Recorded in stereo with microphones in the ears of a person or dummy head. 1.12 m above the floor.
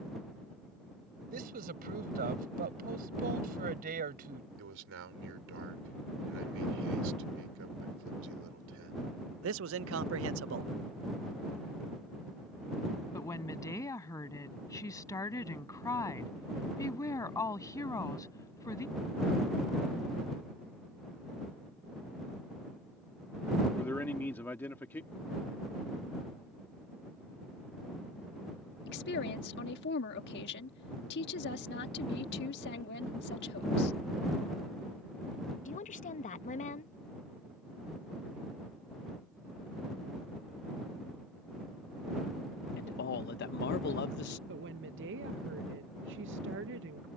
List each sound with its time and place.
1.3 s a man speaking: 50° right (ahead or behind)
4.6 s a man speaking: 75° right (ahead or behind)
9.4 s a man speaking: 65° right (ahead or behind)
13.1 s a woman speaking: 20° left (ahead or behind)
23.8 s a man speaking: 15° left (ahead or behind)
28.9 s a woman speaking: 60° left (ahead or behind)
35.6 s a woman speaking: 40° left (ahead or behind)
42.8 s a man speaking: 60° left (ahead or behind)
44.5 s a woman speaking: 60° right (ahead or behind)